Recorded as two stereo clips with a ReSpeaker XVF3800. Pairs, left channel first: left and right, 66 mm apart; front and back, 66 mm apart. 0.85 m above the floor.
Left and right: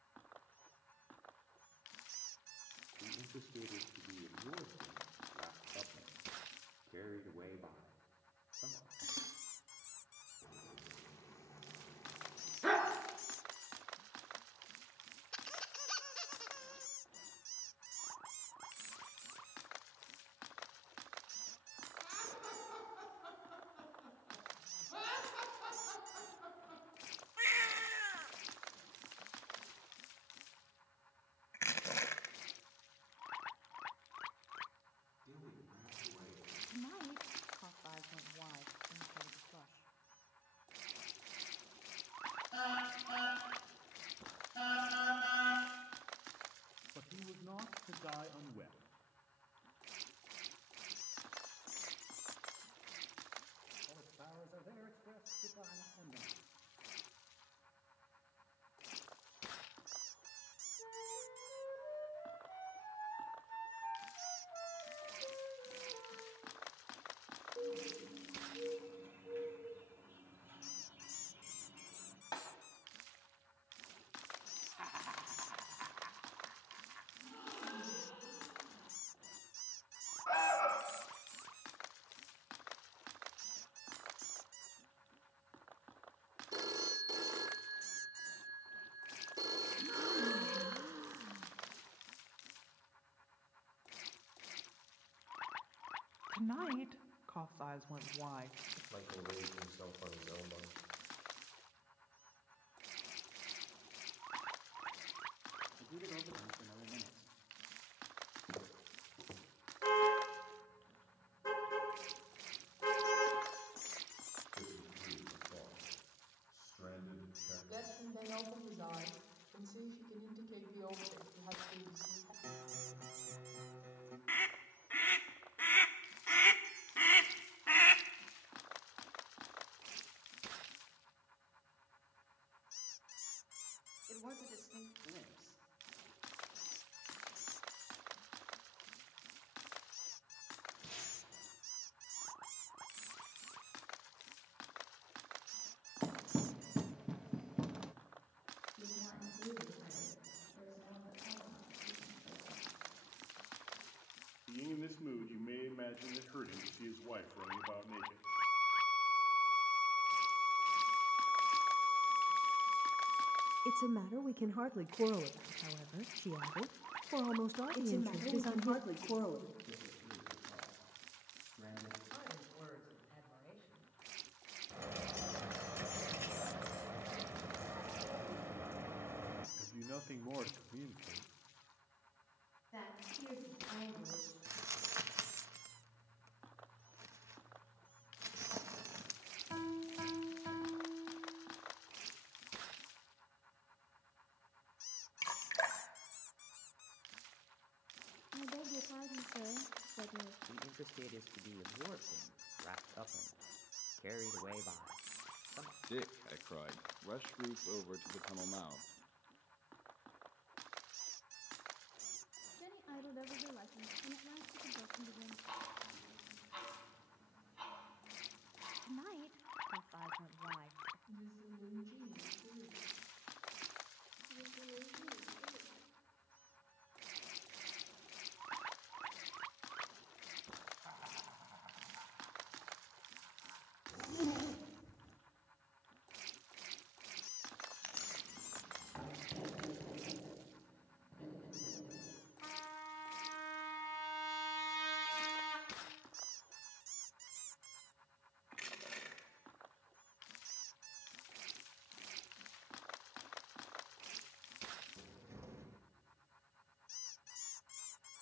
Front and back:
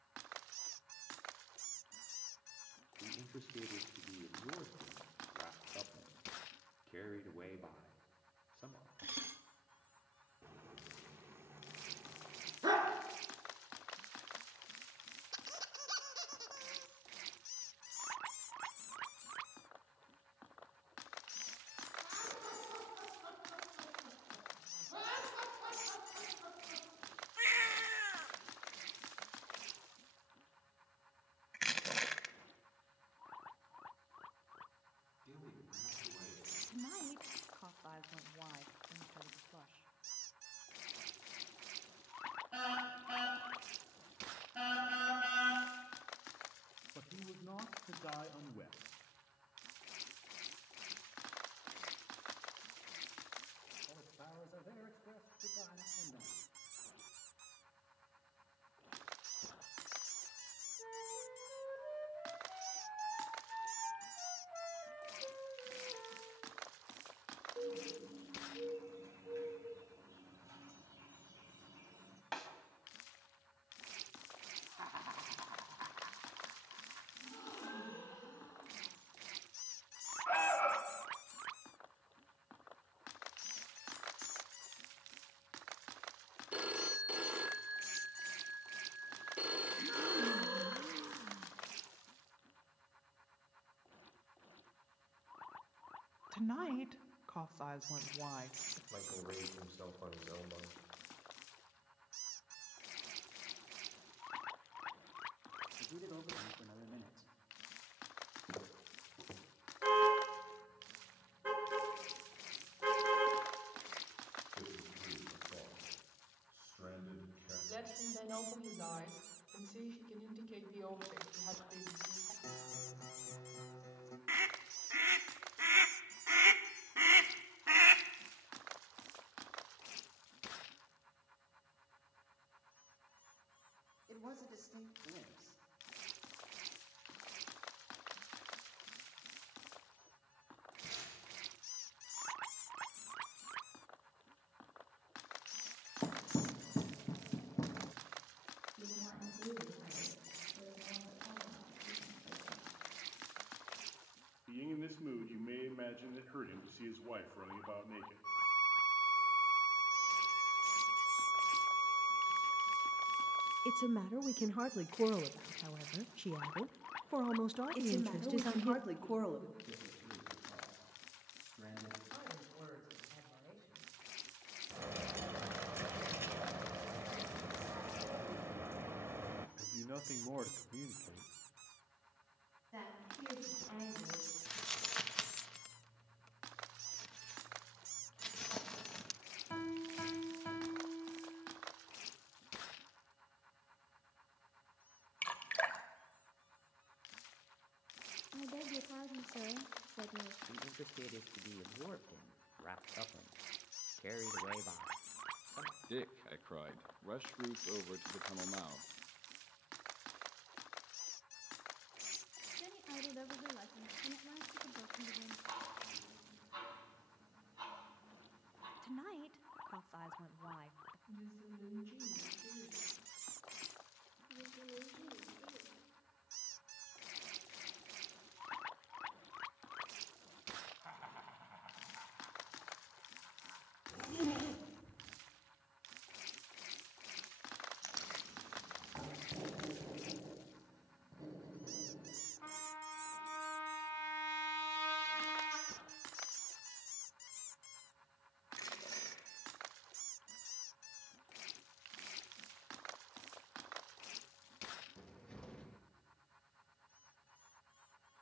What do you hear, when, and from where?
3.0 s a man speaking: 85° right, 1.5 m
9.0 s dishes clattering: 120° right, 0.6 m
10.4 s boiling: 130° left, 1.3 m
12.6 s a dog barking: straight behind, 3 m
15.3 s a squeak: 165° left, 1.1 m
22.0 s laughter: 175° left, 9.5 m
27.4 s a baby crying: 130° right, 1.0 m
31.5 s crushing: 80° left, 0.8 m
35.2 s a man speaking: 130° right, 7.5 m
36.7 s a woman speaking: 115° left, 1.2 m
42.5 s a car horn: 110° left, 7.5 m
47.0 s a man speaking: 45° right, 1.0 m
53.9 s a man speaking: 40° right, 1.6 m
60.8 s a flute: 90° left, 4 m
67.6 s a bird: 145° right, 1.6 m
72.3 s a snare drum: 85° left, 2.5 m
74.7 s laughter: 165° right, 1.9 m
77.2 s a gasp: 40° left, 7.5 m
80.3 s an alarm: 60° left, 1.1 m
86.5 s a phone ringing: 110° right, 0.5 m
89.8 s a gasp: 130° right, 1.7 m
96.3 s a woman speaking: 120° right, 0.8 m
98.9 s a man speaking: 120° left, 3 m
105.8 s a man speaking: 165° right, 1.5 m
108.5 s footsteps: 70° left, 1.5 m
109.8 s a car horn: 120° left, 7.5 m
114.6 s a man speaking: 125° left, 5.5 m
117.7 s a woman speaking: 105° right, 3.5 m
122.4 s a guitar: 30° right, 1.4 m
124.3 s a scream: 140° left, 1.0 m
134.1 s a man speaking: 175° right, 2.5 m
140.8 s tape being pulled: 165° left, 9 m
146.0 s knocking: 15° right, 0.5 m
148.8 s a woman speaking: 130° left, 7 m
154.5 s a man speaking: 130° left, 1.9 m
158.2 s a violin: 15° left, 1.4 m
163.7 s a woman speaking: 110° right, 0.5 m
167.8 s a woman speaking: 90° left, 1.9 m
169.7 s a man speaking: 135° right, 7 m
172.1 s a man speaking: 160° left, 4.5 m
174.7 s a dropped coin: 130° right, 0.9 m
179.6 s a man speaking: 135° right, 1.0 m
182.7 s a woman speaking: 130° left, 8 m
184.4 s crumpling: 80° right, 1.1 m
189.5 s a piano: 60° right, 2.5 m
195.2 s dripping: 65° left, 1.1 m
198.3 s a woman speaking: 90° left, 1.2 m
200.5 s a man speaking: 50° right, 0.8 m
205.9 s a man speaking: 130° left, 0.5 m
212.6 s a woman speaking: 70° left, 1.0 m
215.5 s ticking: 170° right, 8 m
218.8 s a woman speaking: 105° right, 0.7 m
221.1 s a woman speaking: 125° right, 5.5 m
224.3 s a woman speaking: 130° right, 3.5 m
230.8 s laughter: 125° right, 3.5 m
233.9 s a zipper: 65° left, 1.6 m
237.8 s writing: 155° left, 4 m
242.4 s a trumpet: 55° left, 4.5 m
248.5 s crushing: 15° left, 3 m
255.0 s a cupboard door: 75° right, 1.2 m